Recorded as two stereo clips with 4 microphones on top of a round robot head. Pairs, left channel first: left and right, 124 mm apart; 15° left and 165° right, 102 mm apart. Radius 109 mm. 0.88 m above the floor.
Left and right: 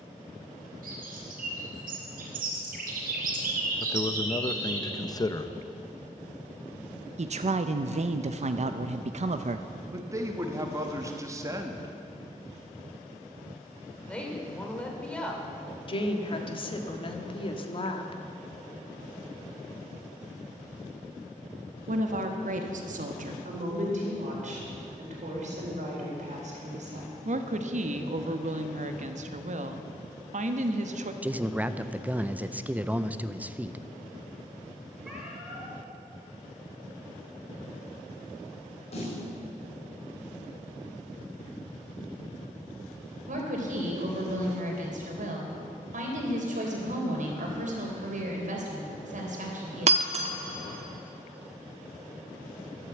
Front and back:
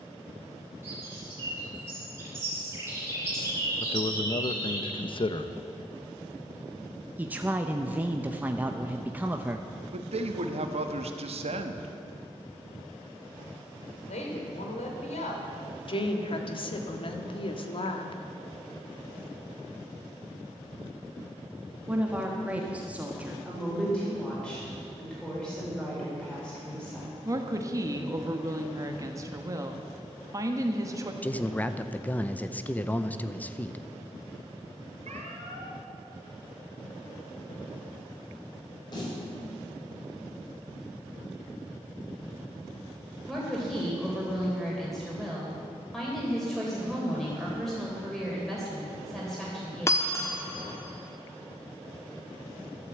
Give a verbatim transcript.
But there was another thing to consider. He tried in vain to find out what had become of her. But they would have others to send. They didn't want to let me out. Jane had to sit on Anthea's lap. One of our bravest soldiers, a moment he watched, the horse and rider passed from his side. Nor could he, overruling her against her will, find in his choice. Jason grabbed up the gun as it skidded almost to his feet. Nor could he, overruling her against her will, find in his choice of homeowning or personal career investment satisfaction he had.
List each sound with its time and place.
0.8 s a bird: 95° right, 2.5 m
3.8 s a man speaking: 35° left, 0.9 m
7.2 s a man speaking: 95° right, 0.6 m
9.9 s a man speaking: 155° right, 1.2 m
14.1 s a woman speaking: 10° left, 3 m
15.9 s a woman speaking: 45° left, 1.7 m
21.9 s a woman speaking: 90° right, 1.2 m
23.4 s a woman speaking: 70° right, 4.5 m
27.2 s a woman speaking: 110° right, 1.1 m
31.2 s a man speaking: 35° right, 0.7 m
35.0 s a cat meowing: straight behind, 4 m
38.9 s a snare drum: 55° left, 5.5 m
43.3 s a woman speaking: 75° right, 3.5 m
49.9 s breaking glass: 55° right, 1.2 m